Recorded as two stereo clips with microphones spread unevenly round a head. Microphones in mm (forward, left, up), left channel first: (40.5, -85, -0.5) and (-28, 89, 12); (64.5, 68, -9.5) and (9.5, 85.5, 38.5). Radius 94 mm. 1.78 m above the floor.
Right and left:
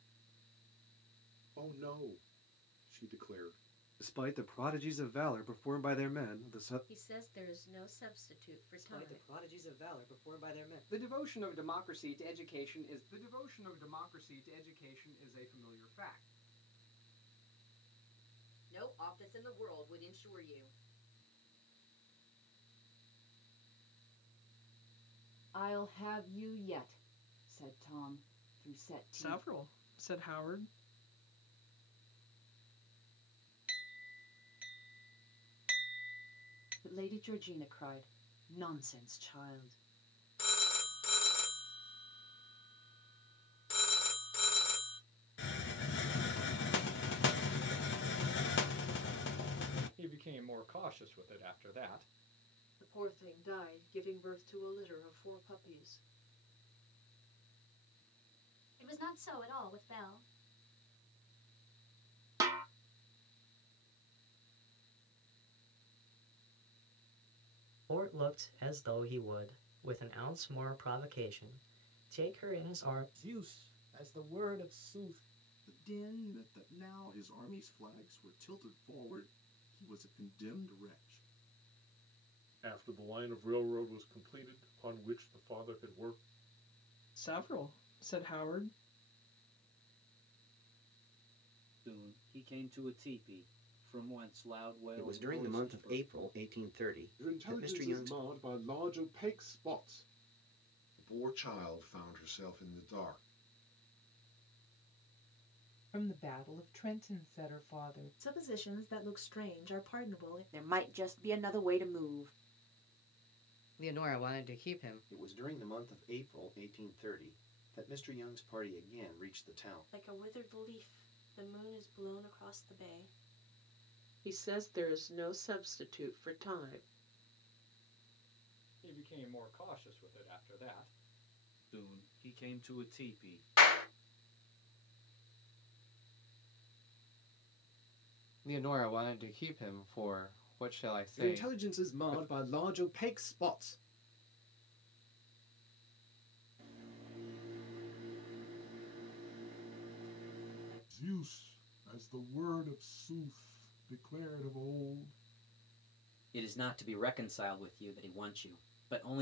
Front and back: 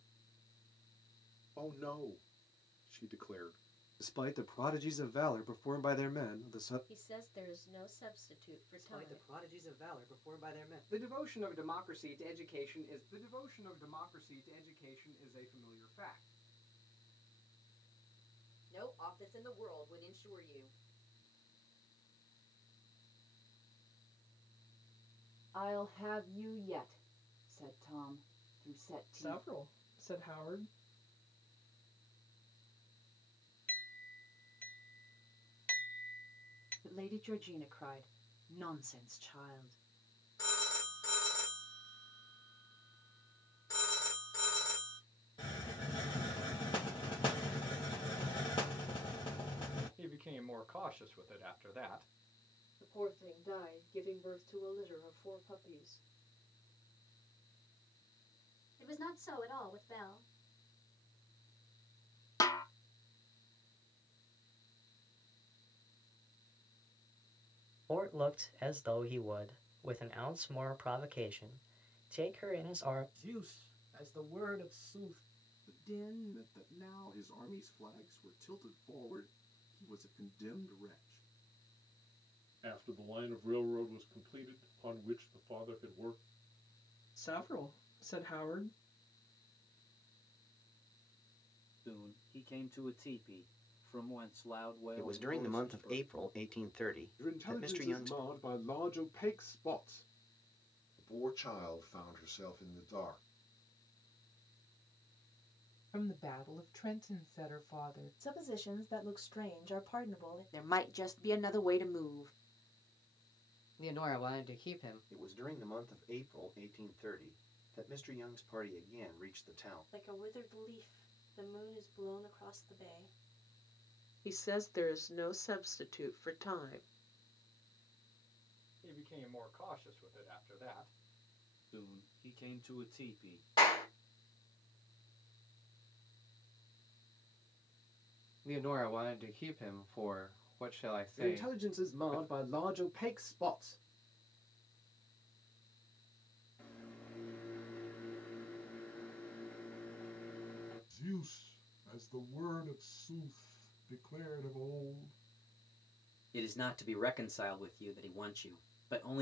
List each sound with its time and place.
1.6 s a man speaking: 85° left, 0.6 m
4.0 s a man speaking: 15° left, 0.6 m
6.9 s a woman speaking: 30° right, 0.9 m
8.8 s a man speaking: 130° right, 1.1 m
10.9 s a man speaking: 140° right, 0.9 m
13.1 s a man speaking: 80° right, 1.8 m
18.7 s a woman speaking: 65° right, 1.5 m
25.5 s a woman speaking: 135° right, 0.5 m
29.1 s a woman speaking: 80° right, 0.5 m
33.7 s a clink: 175° left, 0.7 m
36.8 s a woman speaking: 140° right, 0.8 m
40.4 s a phone ringing: 110° right, 0.9 m
45.4 s a hiss: 95° right, 0.6 m
50.0 s a man speaking: 155° left, 0.7 m
52.8 s a woman speaking: 60° right, 1.4 m
58.8 s a woman speaking: 70° right, 1.7 m
62.4 s a snare drum: 45° left, 0.6 m
67.9 s a man speaking: 100° left, 0.9 m
73.2 s a man speaking: 165° left, 0.8 m
75.7 s a man speaking: 75° right, 1.9 m
82.6 s a man speaking: 175° right, 0.8 m
87.2 s a woman speaking: 95° right, 0.6 m
91.8 s a man speaking: 70° left, 0.7 m
95.0 s a man speaking: 80° left, 0.8 m
97.2 s a man speaking: 45° left, 0.6 m
101.0 s a man speaking: 45° right, 1.2 m
105.9 s a woman speaking: 10° right, 1.6 m
108.2 s a woman speaking: 60° right, 1.4 m
110.5 s a woman speaking: 45° left, 0.7 m
113.8 s a man speaking: 25° right, 0.6 m
115.1 s a man speaking: 130° right, 1.0 m
119.9 s a woman speaking: 70° right, 1.7 m
124.2 s a woman speaking: 45° left, 0.7 m
128.8 s a man speaking: 130° right, 1.1 m
131.7 s a man speaking: 35° right, 0.9 m
133.6 s a clap: 70° right, 1.2 m
138.4 s a man speaking: 135° right, 0.5 m
141.2 s a man speaking: 120° right, 0.7 m
146.6 s a microwave: 115° left, 0.7 m
150.9 s a man speaking: 5° right, 1.7 m
156.3 s a man speaking: 5° right, 0.6 m